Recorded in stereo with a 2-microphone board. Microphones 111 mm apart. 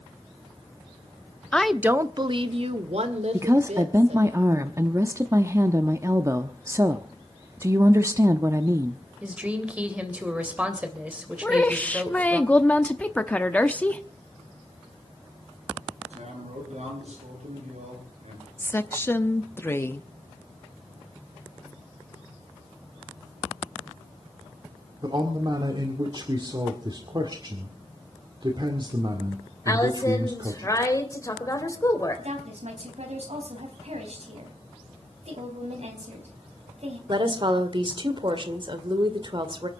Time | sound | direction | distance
1.5 | a woman speaking | 10° left (ahead or behind) | 0.7 m
3.3 | a woman speaking | 25° right (ahead or behind) | 0.8 m
9.2 | a woman speaking | 10° right (ahead or behind) | 3 m
11.4 | a woman speaking | 15° left (ahead or behind) | 0.8 m
16.1 | a man speaking | 85° right | 9 m
18.6 | a woman speaking | 20° left (ahead or behind) | 0.7 m
25.0 | a man speaking | 40° right (ahead or behind) | 2.0 m
29.7 | a woman speaking | 30° left (ahead or behind) | 3 m
32.2 | a woman speaking | 75° right (ahead or behind) | 3.5 m
37.1 | a woman speaking | 45° right (ahead or behind) | 1.9 m